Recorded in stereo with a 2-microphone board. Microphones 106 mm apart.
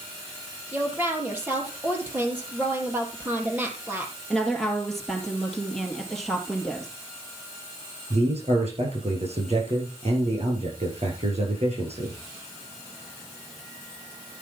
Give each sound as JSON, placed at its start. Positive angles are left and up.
{"t": 0.7, "sound": "a woman speaking", "side_deg": -15, "distance_m": 3.5}
{"t": 4.3, "sound": "a woman speaking", "side_deg": 5, "distance_m": 3.5}
{"t": 8.1, "sound": "a man speaking", "side_deg": -75, "distance_m": 8.0}